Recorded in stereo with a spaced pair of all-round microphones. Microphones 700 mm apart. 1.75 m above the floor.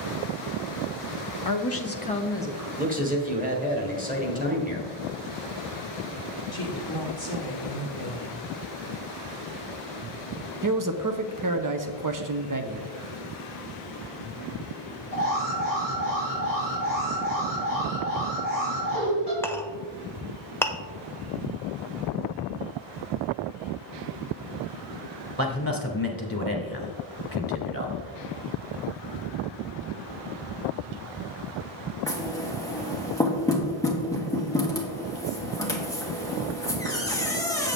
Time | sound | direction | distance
1.4 | a woman speaking | 35° left (ahead or behind) | 0.6 m
2.8 | a man speaking | 10° right (ahead or behind) | 1.7 m
6.5 | a woman speaking | 30° left (ahead or behind) | 1.4 m
10.6 | a man speaking | 30° right (ahead or behind) | 0.8 m
15.1 | an alarm | 55° right (ahead or behind) | 4 m
19.4 | a clink | 5° left (ahead or behind) | 0.7 m
25.4 | a man speaking | 15° left (ahead or behind) | 1.2 m
32.1 | knocking | 5° left (ahead or behind) | 1.5 m